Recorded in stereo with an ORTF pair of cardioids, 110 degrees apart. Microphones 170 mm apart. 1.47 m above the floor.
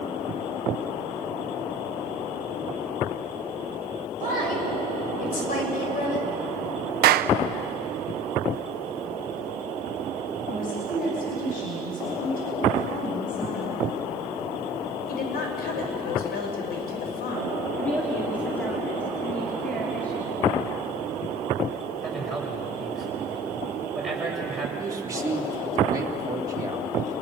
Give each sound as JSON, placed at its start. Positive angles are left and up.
{"t": 4.2, "sound": "a woman speaking", "azimuth_deg": 50, "distance_m": 5.5}
{"t": 7.0, "sound": "a clap", "azimuth_deg": -70, "distance_m": 0.7}
{"t": 10.5, "sound": "a woman speaking", "azimuth_deg": 55, "distance_m": 9.0}
{"t": 15.1, "sound": "a woman speaking", "azimuth_deg": 65, "distance_m": 6.0}
{"t": 17.8, "sound": "a woman speaking", "azimuth_deg": 10, "distance_m": 3.5}
{"t": 22.0, "sound": "a man speaking", "azimuth_deg": 0, "distance_m": 9.0}
{"t": 24.8, "sound": "a man speaking", "azimuth_deg": -20, "distance_m": 3.0}